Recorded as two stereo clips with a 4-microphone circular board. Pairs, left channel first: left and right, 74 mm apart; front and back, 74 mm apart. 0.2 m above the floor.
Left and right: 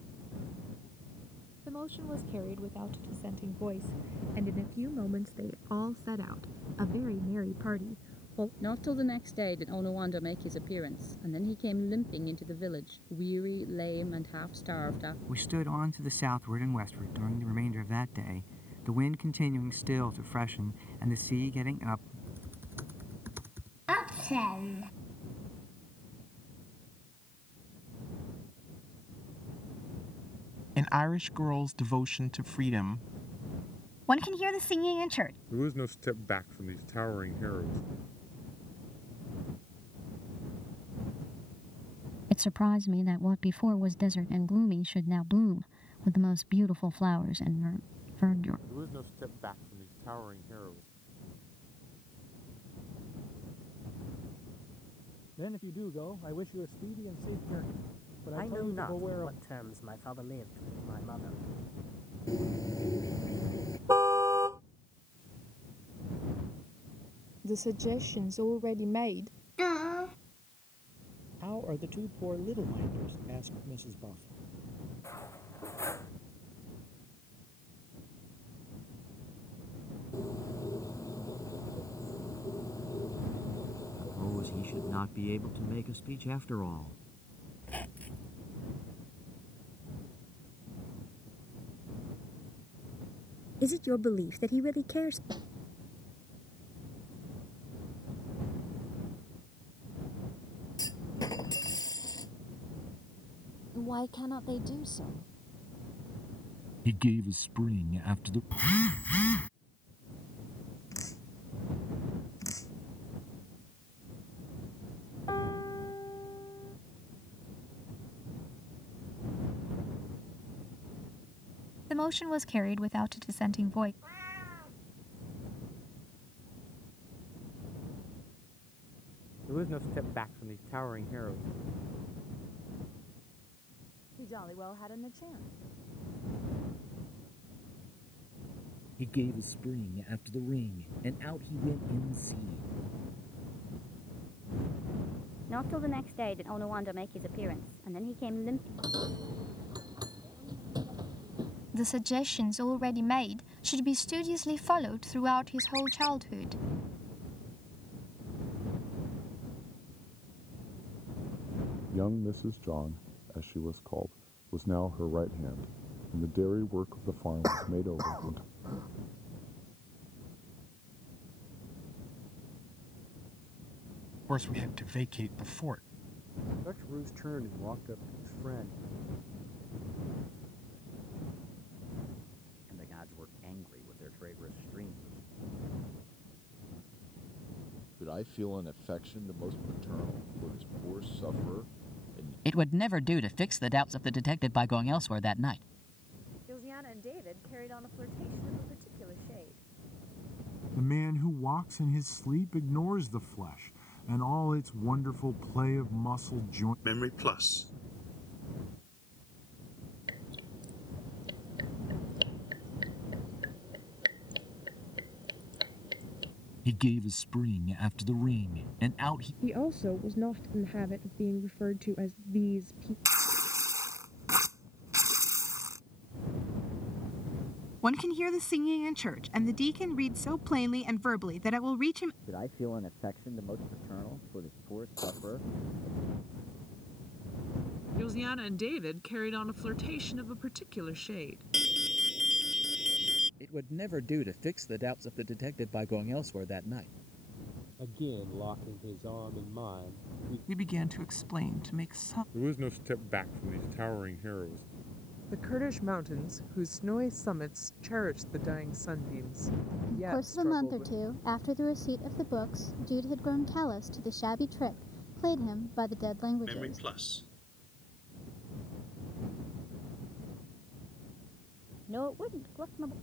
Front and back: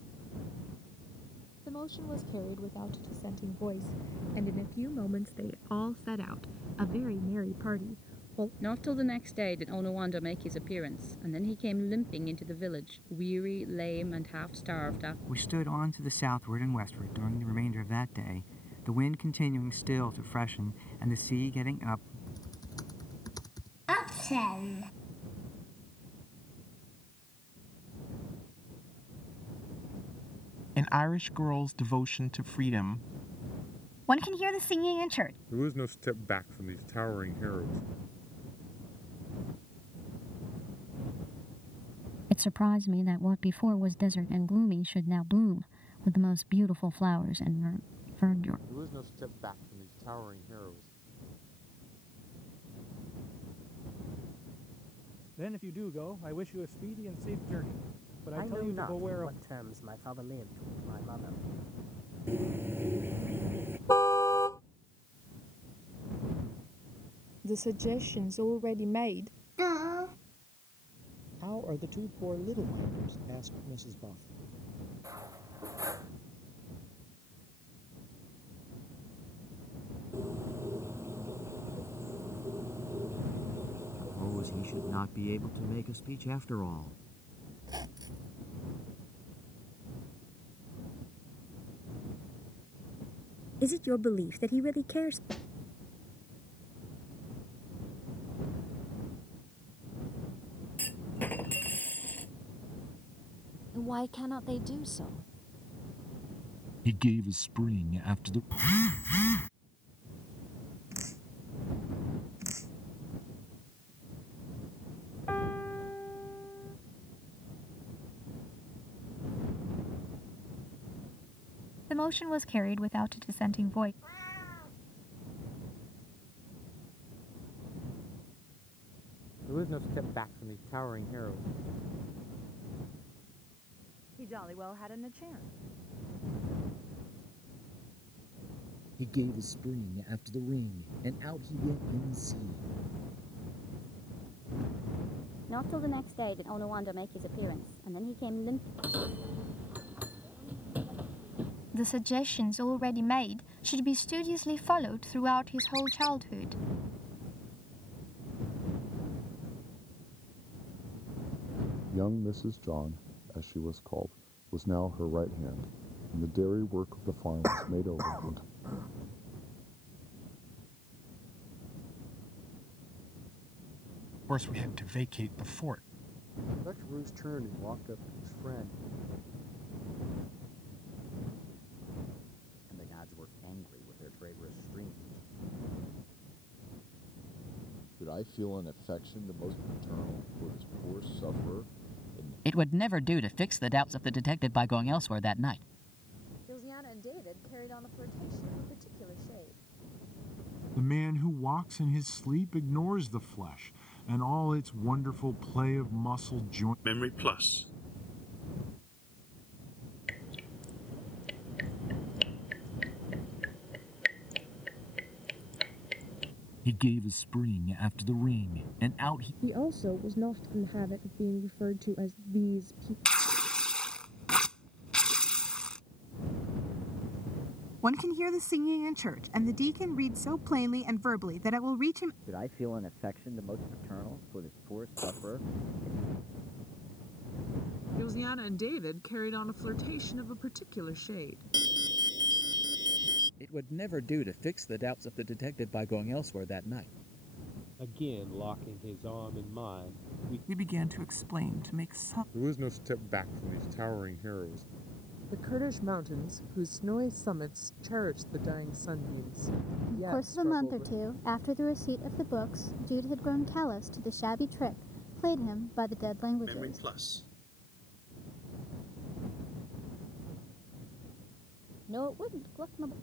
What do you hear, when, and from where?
1.7 s a woman speaking: 25° right; by 8.5 s 160° right
8.6 s a woman speaking: 80° left
15.3 s a man speaking: 50° right
22.3 s typing on a keyboard: 30° right
23.9 s a child speaking: 65° right
30.8 s a woman speaking: 35° right
34.1 s a woman speaking: 40° left
35.5 s a man speaking: 50° left
42.3 s a woman speaking: 140° right
48.7 s a man speaking: 145° right
55.4 s a man speaking: 90° left
58.4 s a man speaking: 140° left
62.3 s a bird: 120° left
63.9 s a car horn: 45° right
67.4 s a woman speaking: 130° right
69.6 s a child speaking: 165° left
71.4 s a man speaking: 145° right
75.0 s cutlery clinking: 140° left
80.1 s a bird: 130° left
84.0 s a man speaking: 40° left
87.6 s a squeak: 155° left
93.6 s a woman speaking: 50° left
95.3 s a snare drum: 85° right
100.8 s a clunk: 65° left
103.7 s a woman speaking: 85° left
106.8 s a man speaking: 125° right
108.5 s a phone buzzing: 40° left
110.9 s dripping: 130° left
115.3 s a piano: 70° left
121.9 s a woman speaking: 10° right
124.0 s a cat meowing: 40° right
129.5 s a man speaking: 30° left
134.2 s a woman speaking: 105° left
139.0 s a man speaking: 150° left
145.5 s a woman speaking: 20° left
148.8 s a bell: 115° right
151.7 s a woman speaking: 25° right
155.6 s a squeak: 140° right
161.9 s a man speaking: 145° right
167.4 s a cough: 125° right
174.3 s a man speaking: 135° right
176.6 s a man speaking: 140° right
182.7 s a man speaking: 25° right
188.0 s a man speaking: 10° right
192.4 s a man speaking: 35° left
196.5 s a woman speaking: 25° right
200.8 s a man speaking: 75° left
206.8 s a man speaking: 60° left
210.1 s dripping: 80° right
216.7 s a man speaking: 20° left
219.4 s a woman speaking: 165° right
223.1 s tearing paper: 75° right
227.8 s a woman speaking: 170° left
232.3 s a man speaking: 115° left
235.0 s a gunshot: 55° left
238.0 s a woman speaking: 5° right
241.5 s an alarm: 175° right
243.4 s a man speaking: 50° right
247.8 s a man speaking: 105° right
250.5 s a woman speaking: 150° left
252.3 s a man speaking: 150° right
255.3 s a woman speaking: 170° right
259.9 s a woman speaking: 50° left
266.5 s a man speaking: 165° left
271.9 s a woman speaking: 150° right